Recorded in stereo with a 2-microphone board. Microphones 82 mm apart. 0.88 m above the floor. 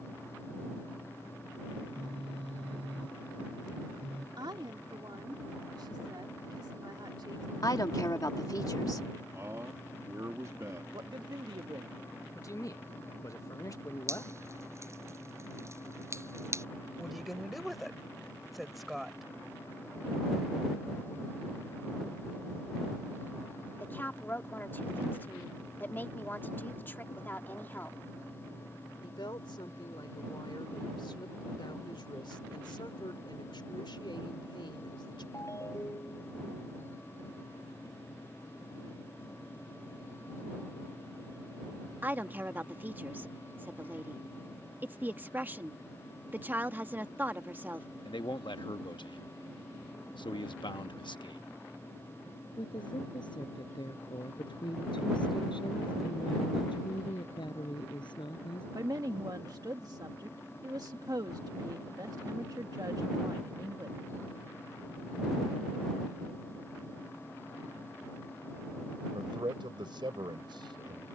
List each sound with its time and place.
1.7 s a phone buzzing: 85° right
4.4 s a woman speaking: 60° right (ahead or behind)
7.6 s a woman speaking: 50° left (ahead or behind)
9.3 s a man speaking: 40° right (ahead or behind)
10.9 s a man speaking: 60° right (ahead or behind)
12.3 s a man speaking: 40° left (ahead or behind)
14.1 s dripping: 35° right (ahead or behind)
17.0 s a woman speaking: centre (ahead or behind)
23.8 s a woman speaking: 25° left (ahead or behind)
29.0 s a woman speaking: 75° left (ahead or behind)
35.3 s a ringtone: 40° left (ahead or behind)
42.0 s a woman speaking: 25° right (ahead or behind)
48.0 s a man speaking: 70° left (ahead or behind)
52.6 s a woman speaking: 75° left (ahead or behind)
58.8 s a woman speaking: 55° right (ahead or behind)
69.2 s a man speaking: 80° right